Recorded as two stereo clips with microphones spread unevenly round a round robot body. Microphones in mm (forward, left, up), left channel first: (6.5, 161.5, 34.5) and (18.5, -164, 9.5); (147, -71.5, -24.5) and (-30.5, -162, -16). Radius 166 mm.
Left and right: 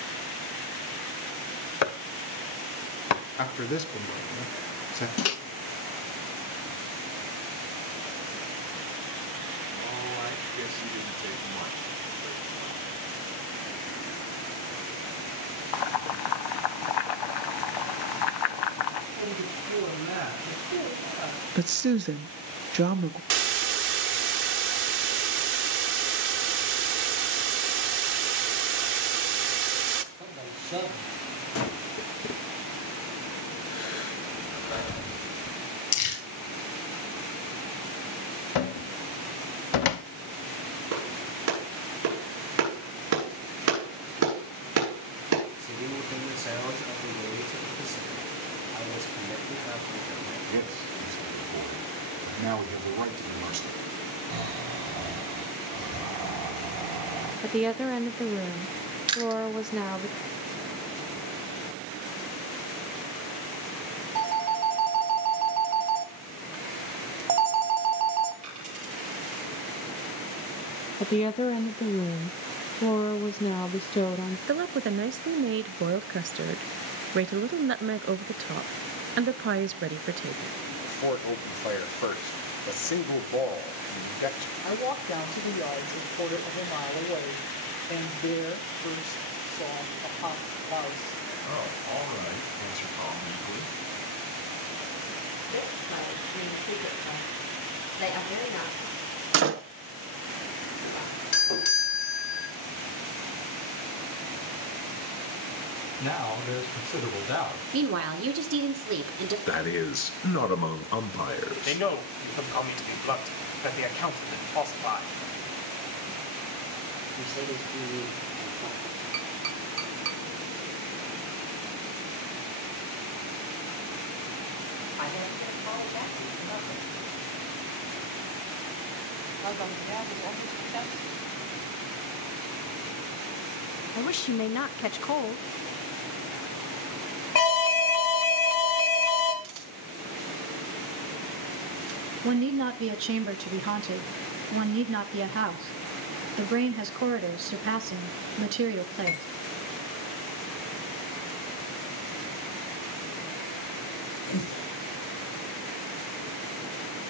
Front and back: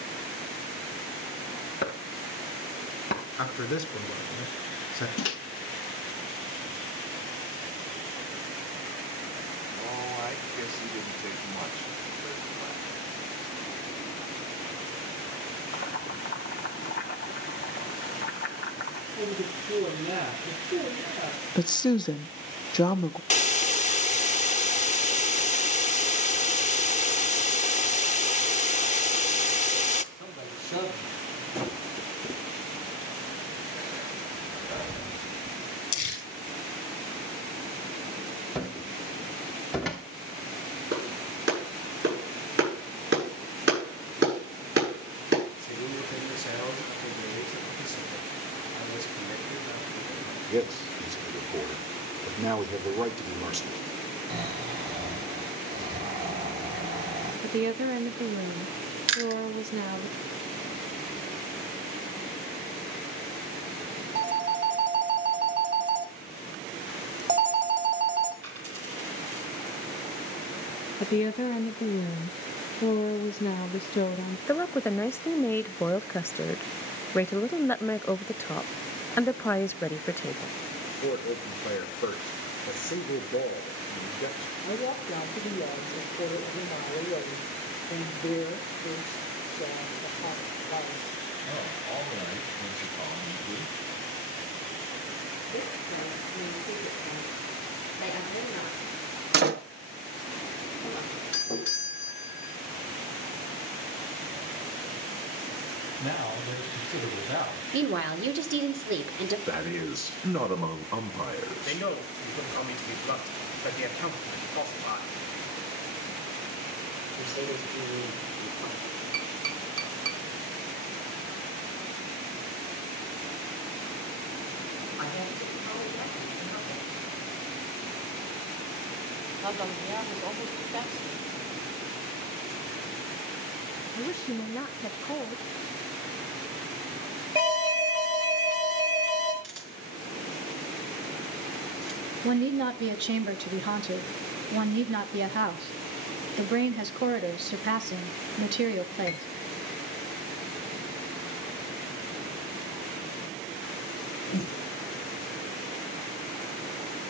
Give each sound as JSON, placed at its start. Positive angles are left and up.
{"t": 1.8, "sound": "chopping", "azimuth_deg": 90, "distance_m": 1.4}
{"t": 3.4, "sound": "a man speaking", "azimuth_deg": 35, "distance_m": 2.0}
{"t": 5.2, "sound": "a microwave", "azimuth_deg": 45, "distance_m": 0.8}
{"t": 9.8, "sound": "a man speaking", "azimuth_deg": -135, "distance_m": 3.0}
{"t": 15.7, "sound": "boiling", "azimuth_deg": 85, "distance_m": 0.9}
{"t": 19.2, "sound": "a man speaking", "azimuth_deg": -105, "distance_m": 7.0}
{"t": 21.6, "sound": "a woman speaking", "azimuth_deg": -40, "distance_m": 0.9}
{"t": 23.3, "sound": "a hiss", "azimuth_deg": -30, "distance_m": 0.9}
{"t": 30.1, "sound": "a man speaking", "azimuth_deg": -160, "distance_m": 6.0}
{"t": 31.6, "sound": "breathing", "azimuth_deg": 130, "distance_m": 1.1}
{"t": 35.9, "sound": "crumpling", "azimuth_deg": 60, "distance_m": 4.5}
{"t": 38.5, "sound": "a cupboard door", "azimuth_deg": 115, "distance_m": 0.9}
{"t": 40.9, "sound": "a clap", "azimuth_deg": -125, "distance_m": 9.5}
{"t": 45.6, "sound": "a man speaking", "azimuth_deg": -170, "distance_m": 4.5}
{"t": 50.5, "sound": "a man speaking", "azimuth_deg": -95, "distance_m": 2.0}
{"t": 54.3, "sound": "snoring", "azimuth_deg": -115, "distance_m": 7.5}
{"t": 57.4, "sound": "a woman speaking", "azimuth_deg": -170, "distance_m": 0.9}
{"t": 59.1, "sound": "chewing", "azimuth_deg": -165, "distance_m": 0.8}
{"t": 64.2, "sound": "a phone ringing", "azimuth_deg": -125, "distance_m": 1.1}
{"t": 68.4, "sound": "a dropped coin", "azimuth_deg": -155, "distance_m": 7.5}
{"t": 71.0, "sound": "a woman speaking", "azimuth_deg": 25, "distance_m": 0.7}
{"t": 74.5, "sound": "a woman speaking", "azimuth_deg": -50, "distance_m": 0.6}
{"t": 80.8, "sound": "a man speaking", "azimuth_deg": 80, "distance_m": 1.6}
{"t": 84.6, "sound": "a woman speaking", "azimuth_deg": 100, "distance_m": 3.0}
{"t": 91.5, "sound": "a man speaking", "azimuth_deg": 125, "distance_m": 3.0}
{"t": 95.5, "sound": "a woman speaking", "azimuth_deg": 100, "distance_m": 8.5}
{"t": 99.3, "sound": "a door slam", "azimuth_deg": -130, "distance_m": 0.8}
{"t": 100.8, "sound": "a doorbell", "azimuth_deg": 110, "distance_m": 4.0}
{"t": 106.0, "sound": "a man speaking", "azimuth_deg": 135, "distance_m": 5.0}
{"t": 107.7, "sound": "a woman speaking", "azimuth_deg": -135, "distance_m": 2.0}
{"t": 109.5, "sound": "a man speaking", "azimuth_deg": 130, "distance_m": 1.4}
{"t": 111.7, "sound": "a man speaking", "azimuth_deg": 85, "distance_m": 2.5}
{"t": 117.2, "sound": "a man speaking", "azimuth_deg": -160, "distance_m": 7.0}
{"t": 119.1, "sound": "tapping", "azimuth_deg": -135, "distance_m": 1.7}
{"t": 125.0, "sound": "a man speaking", "azimuth_deg": 65, "distance_m": 3.0}
{"t": 129.4, "sound": "a woman speaking", "azimuth_deg": -90, "distance_m": 2.5}
{"t": 133.9, "sound": "a woman speaking", "azimuth_deg": 100, "distance_m": 0.6}
{"t": 137.3, "sound": "an alarm", "azimuth_deg": 130, "distance_m": 2.0}
{"t": 139.4, "sound": "a camera shutter", "azimuth_deg": -130, "distance_m": 4.0}
{"t": 142.2, "sound": "a woman speaking", "azimuth_deg": -130, "distance_m": 1.3}
{"t": 149.1, "sound": "cutlery clinking", "azimuth_deg": 40, "distance_m": 1.9}
{"t": 154.3, "sound": "breathing", "azimuth_deg": 65, "distance_m": 7.0}